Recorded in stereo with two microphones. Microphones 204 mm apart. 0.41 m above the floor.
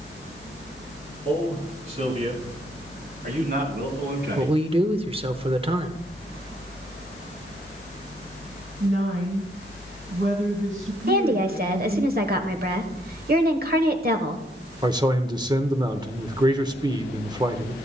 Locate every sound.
1.2 s a man speaking: 30° right (ahead or behind), 4.5 m; by 4.6 s 60° right (ahead or behind), 3.5 m
4.4 s a man speaking: 25° right (ahead or behind), 0.8 m
8.8 s a woman speaking: 75° right (ahead or behind), 3 m
11.1 s a woman speaking: 50° right (ahead or behind), 1.3 m
14.8 s a man speaking: 20° right (ahead or behind), 0.9 m